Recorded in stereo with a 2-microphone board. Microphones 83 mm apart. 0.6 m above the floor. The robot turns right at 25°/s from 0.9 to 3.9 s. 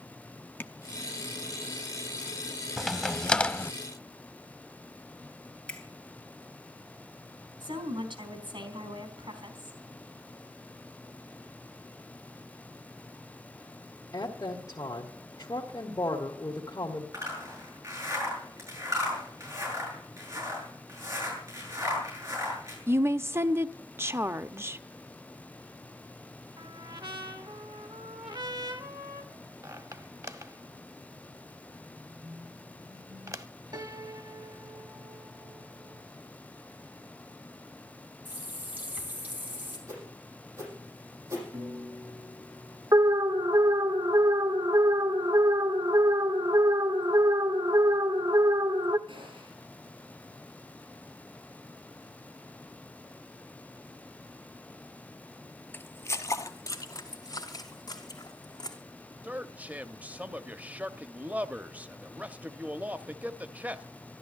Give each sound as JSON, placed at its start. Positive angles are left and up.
{"t": 0.6, "sound": "tapping", "side_deg": 25, "distance_m": 0.9}
{"t": 2.8, "sound": "a crack", "side_deg": 0, "distance_m": 0.6}
{"t": 5.7, "sound": "a finger snap", "side_deg": 15, "distance_m": 3.5}
{"t": 7.6, "sound": "a woman speaking", "side_deg": -80, "distance_m": 4.0}
{"t": 14.1, "sound": "a woman speaking", "side_deg": 45, "distance_m": 1.6}
{"t": 17.1, "sound": "a zipper", "side_deg": -40, "distance_m": 8.0}
{"t": 22.9, "sound": "a woman speaking", "side_deg": -30, "distance_m": 0.6}
{"t": 26.6, "sound": "a trumpet", "side_deg": -65, "distance_m": 1.3}
{"t": 29.6, "sound": "a squeak", "side_deg": -40, "distance_m": 0.6}
{"t": 33.7, "sound": "a piano", "side_deg": -50, "distance_m": 1.0}
{"t": 38.2, "sound": "a running tap", "side_deg": -20, "distance_m": 4.0}
{"t": 39.9, "sound": "a whoosh", "side_deg": -35, "distance_m": 6.0}
{"t": 41.5, "sound": "a piano", "side_deg": -35, "distance_m": 5.0}
{"t": 42.9, "sound": "an alarm", "side_deg": -50, "distance_m": 0.6}
{"t": 49.1, "sound": "a gunshot", "side_deg": -90, "distance_m": 6.0}
{"t": 55.7, "sound": "footsteps", "side_deg": 25, "distance_m": 0.7}
{"t": 59.2, "sound": "a man speaking", "side_deg": -15, "distance_m": 0.7}